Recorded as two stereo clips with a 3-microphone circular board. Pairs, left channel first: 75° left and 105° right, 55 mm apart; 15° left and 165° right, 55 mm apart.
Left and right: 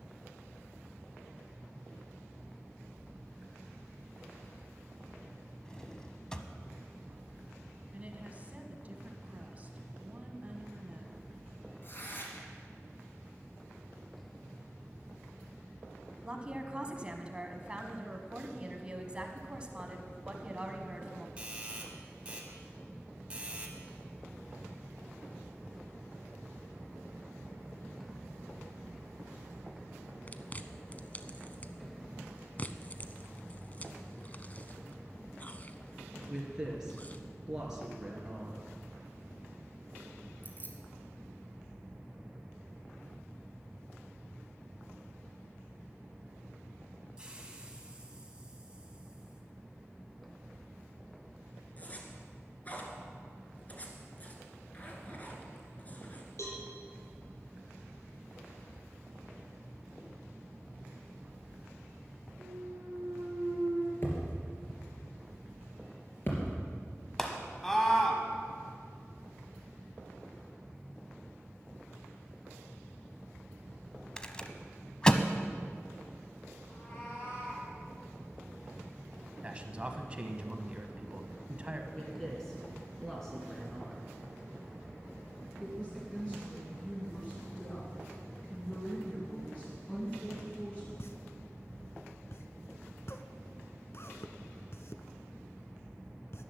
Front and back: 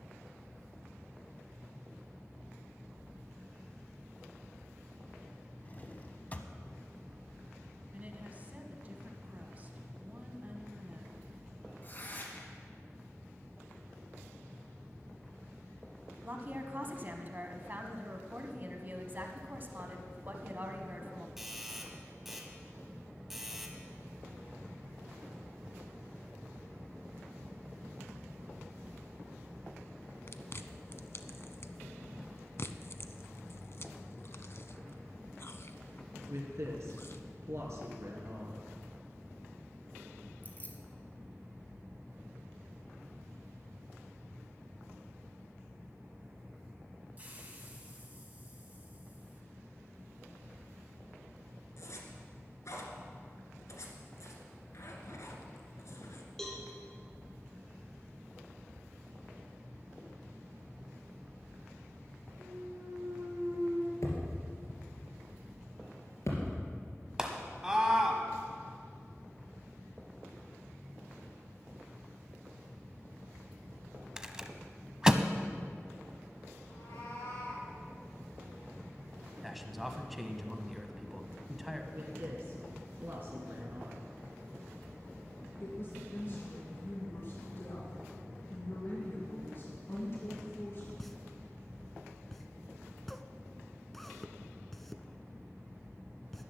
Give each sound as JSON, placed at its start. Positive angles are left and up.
{"t": 5.7, "sound": "a drawer", "azimuth_deg": 15, "distance_m": 0.8}
{"t": 7.9, "sound": "a woman speaking", "azimuth_deg": -135, "distance_m": 1.4}
{"t": 11.8, "sound": "tearing paper", "azimuth_deg": 50, "distance_m": 2.5}
{"t": 16.2, "sound": "a woman speaking", "azimuth_deg": -160, "distance_m": 1.2}
{"t": 21.4, "sound": "a doorbell", "azimuth_deg": -90, "distance_m": 1.6}
{"t": 30.3, "sound": "chewing", "azimuth_deg": 25, "distance_m": 0.6}
{"t": 36.3, "sound": "a woman speaking", "azimuth_deg": 180, "distance_m": 3.0}
{"t": 40.4, "sound": "keys jangling", "azimuth_deg": 50, "distance_m": 1.4}
{"t": 47.2, "sound": "a hiss", "azimuth_deg": -160, "distance_m": 1.8}
{"t": 51.8, "sound": "a zipper", "azimuth_deg": 20, "distance_m": 1.9}
{"t": 56.4, "sound": "a cowbell", "azimuth_deg": 100, "distance_m": 3.5}
{"t": 62.4, "sound": "a clunk", "azimuth_deg": -135, "distance_m": 1.9}
{"t": 64.0, "sound": "hammering", "azimuth_deg": 30, "distance_m": 3.0}
{"t": 67.2, "sound": "a scream", "azimuth_deg": 145, "distance_m": 1.1}
{"t": 74.2, "sound": "a rattle", "azimuth_deg": 130, "distance_m": 0.7}
{"t": 76.7, "sound": "a cat meowing", "azimuth_deg": 25, "distance_m": 4.5}
{"t": 79.4, "sound": "a man speaking", "azimuth_deg": -80, "distance_m": 1.1}
{"t": 81.9, "sound": "a woman speaking", "azimuth_deg": 155, "distance_m": 1.9}
{"t": 85.6, "sound": "a woman speaking", "azimuth_deg": 15, "distance_m": 2.0}
{"t": 91.0, "sound": "a pop", "azimuth_deg": 100, "distance_m": 0.7}